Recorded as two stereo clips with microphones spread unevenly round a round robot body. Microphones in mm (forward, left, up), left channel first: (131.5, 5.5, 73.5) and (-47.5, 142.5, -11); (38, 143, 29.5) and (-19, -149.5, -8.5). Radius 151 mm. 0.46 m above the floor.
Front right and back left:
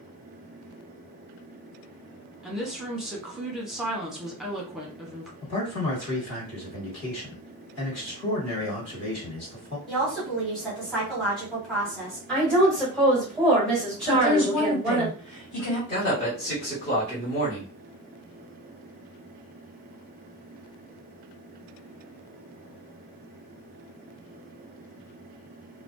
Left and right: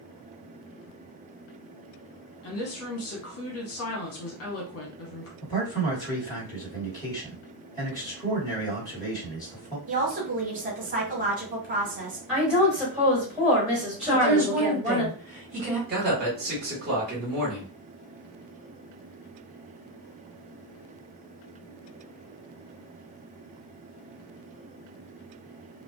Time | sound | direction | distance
2.4 | a woman speaking | 85° left | 0.9 m
5.4 | a man speaking | straight ahead | 1.9 m
9.9 | a woman speaking | 145° right | 1.0 m
12.3 | a woman speaking | 165° right | 1.2 m
14.1 | a woman speaking | 55° right | 1.4 m
15.9 | a man speaking | 120° right | 1.1 m